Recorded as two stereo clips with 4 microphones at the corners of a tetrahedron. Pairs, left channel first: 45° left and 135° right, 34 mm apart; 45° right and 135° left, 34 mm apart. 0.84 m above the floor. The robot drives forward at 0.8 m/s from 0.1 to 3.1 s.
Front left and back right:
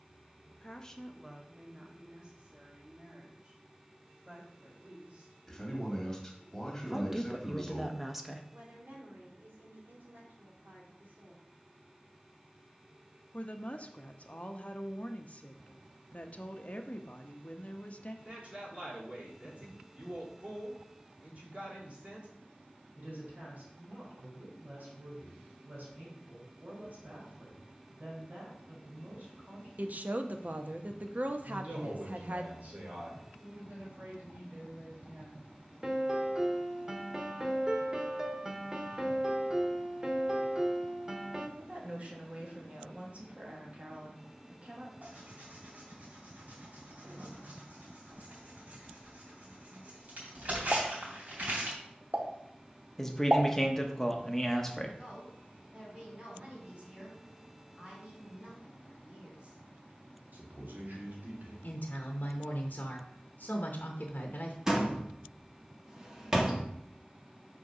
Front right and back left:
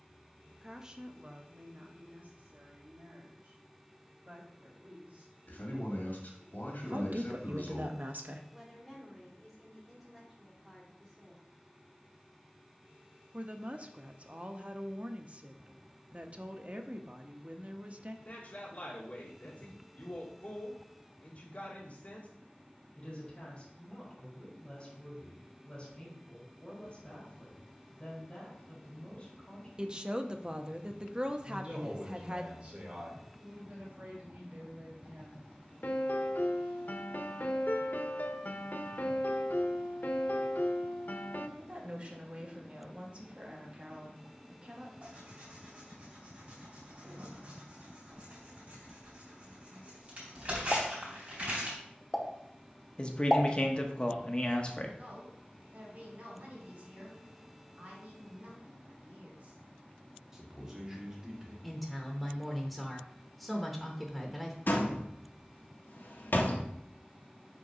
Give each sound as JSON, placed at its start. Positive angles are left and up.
{"t": 0.5, "sound": "a woman speaking", "azimuth_deg": 45, "distance_m": 0.7}
{"t": 5.5, "sound": "a man speaking", "azimuth_deg": -35, "distance_m": 2.0}
{"t": 6.8, "sound": "a woman speaking", "azimuth_deg": 145, "distance_m": 0.8}
{"t": 8.5, "sound": "a woman speaking", "azimuth_deg": -140, "distance_m": 2.5}
{"t": 13.3, "sound": "a woman speaking", "azimuth_deg": 90, "distance_m": 0.7}
{"t": 18.2, "sound": "a man speaking", "azimuth_deg": -85, "distance_m": 2.5}
{"t": 22.9, "sound": "a woman speaking", "azimuth_deg": -100, "distance_m": 3.5}
{"t": 29.8, "sound": "a woman speaking", "azimuth_deg": -160, "distance_m": 0.7}
{"t": 31.4, "sound": "a man speaking", "azimuth_deg": -170, "distance_m": 3.0}
{"t": 33.4, "sound": "a woman speaking", "azimuth_deg": 175, "distance_m": 3.5}
{"t": 35.8, "sound": "a piano", "azimuth_deg": -65, "distance_m": 0.7}
{"t": 41.6, "sound": "a woman speaking", "azimuth_deg": -175, "distance_m": 1.6}
{"t": 45.0, "sound": "tearing paper", "azimuth_deg": -175, "distance_m": 3.0}
{"t": 50.7, "sound": "a pop", "azimuth_deg": -120, "distance_m": 0.8}
{"t": 53.0, "sound": "a man speaking", "azimuth_deg": -30, "distance_m": 1.0}
{"t": 55.0, "sound": "a woman speaking", "azimuth_deg": 170, "distance_m": 3.5}
{"t": 60.3, "sound": "a man speaking", "azimuth_deg": -150, "distance_m": 1.9}
{"t": 61.6, "sound": "a woman speaking", "azimuth_deg": 45, "distance_m": 0.8}
{"t": 64.7, "sound": "a door slam", "azimuth_deg": -65, "distance_m": 1.1}